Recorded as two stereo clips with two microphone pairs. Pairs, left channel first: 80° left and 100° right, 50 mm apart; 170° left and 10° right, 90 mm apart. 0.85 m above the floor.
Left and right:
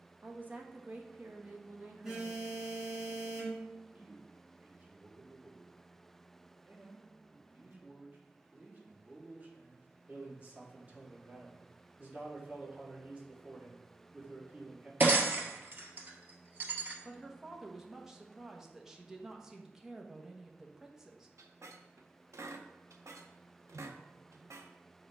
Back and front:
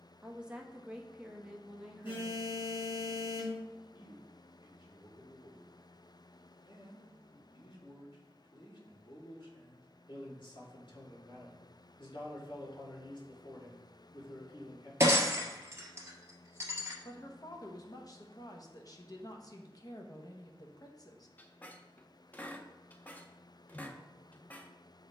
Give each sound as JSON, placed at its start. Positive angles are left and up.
{"t": 0.2, "sound": "a woman speaking", "azimuth_deg": -80, "distance_m": 0.9}
{"t": 2.0, "sound": "a phone buzzing", "azimuth_deg": -175, "distance_m": 3.0}
{"t": 3.9, "sound": "a man speaking", "azimuth_deg": -160, "distance_m": 2.0}
{"t": 10.1, "sound": "a man speaking", "azimuth_deg": -160, "distance_m": 2.0}
{"t": 15.0, "sound": "breaking glass", "azimuth_deg": -60, "distance_m": 1.4}
{"t": 17.1, "sound": "a woman speaking", "azimuth_deg": -175, "distance_m": 0.9}
{"t": 21.4, "sound": "a squeak", "azimuth_deg": -115, "distance_m": 0.6}